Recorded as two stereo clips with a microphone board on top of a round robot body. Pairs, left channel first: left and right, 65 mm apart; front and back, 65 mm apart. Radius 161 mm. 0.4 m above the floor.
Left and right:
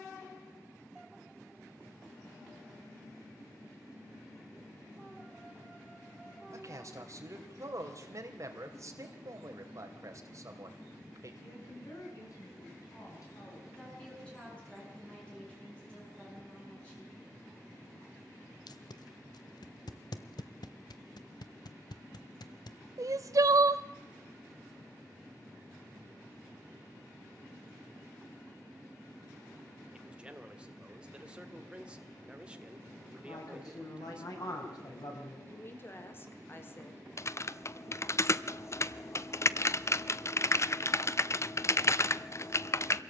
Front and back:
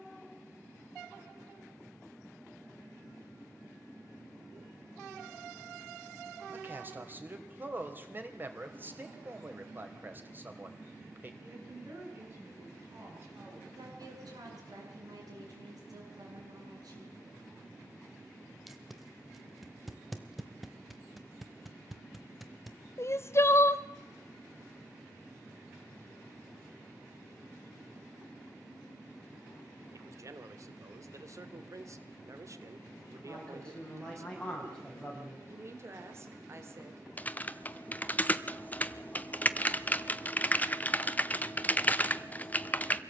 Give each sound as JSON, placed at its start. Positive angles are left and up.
{"t": 6.5, "sound": "a man speaking", "azimuth_deg": -125, "distance_m": 3.5}
{"t": 11.4, "sound": "a woman speaking", "azimuth_deg": 125, "distance_m": 8.0}
{"t": 13.7, "sound": "a woman speaking", "azimuth_deg": 165, "distance_m": 7.0}
{"t": 18.7, "sound": "tape being pulled", "azimuth_deg": 90, "distance_m": 1.0}
{"t": 23.0, "sound": "crying", "azimuth_deg": -50, "distance_m": 0.6}
{"t": 29.9, "sound": "a man speaking", "azimuth_deg": -160, "distance_m": 2.5}
{"t": 33.2, "sound": "a man speaking", "azimuth_deg": 75, "distance_m": 5.5}
{"t": 35.5, "sound": "a woman speaking", "azimuth_deg": 140, "distance_m": 2.0}
{"t": 37.2, "sound": "typing on a keyboard", "azimuth_deg": 60, "distance_m": 0.9}